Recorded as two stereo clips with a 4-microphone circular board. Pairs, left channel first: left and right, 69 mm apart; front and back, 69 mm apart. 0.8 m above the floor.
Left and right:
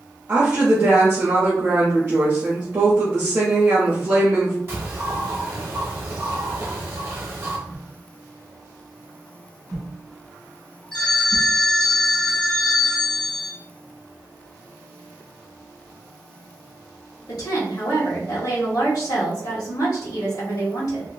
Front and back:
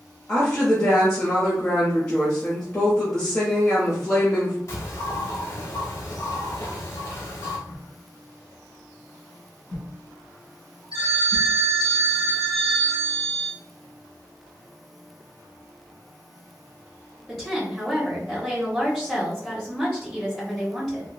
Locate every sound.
0.3 s a woman speaking: 45° right, 1.0 m
4.7 s a bird: 40° right, 1.1 m
7.7 s a whoosh: 5° left, 1.3 m
10.9 s a phone ringing: 10° left, 1.9 m
17.3 s a woman speaking: 80° left, 1.9 m